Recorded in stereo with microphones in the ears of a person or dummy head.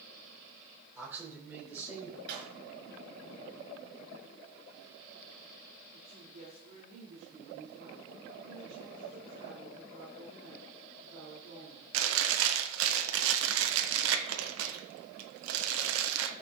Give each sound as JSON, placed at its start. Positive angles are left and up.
{"t": 0.9, "sound": "a man speaking", "side_deg": -10, "distance_m": 5.5}
{"t": 2.3, "sound": "breaking glass", "side_deg": -55, "distance_m": 5.5}
{"t": 5.9, "sound": "a woman speaking", "side_deg": -55, "distance_m": 5.5}
{"t": 11.9, "sound": "chewing", "side_deg": -80, "distance_m": 1.1}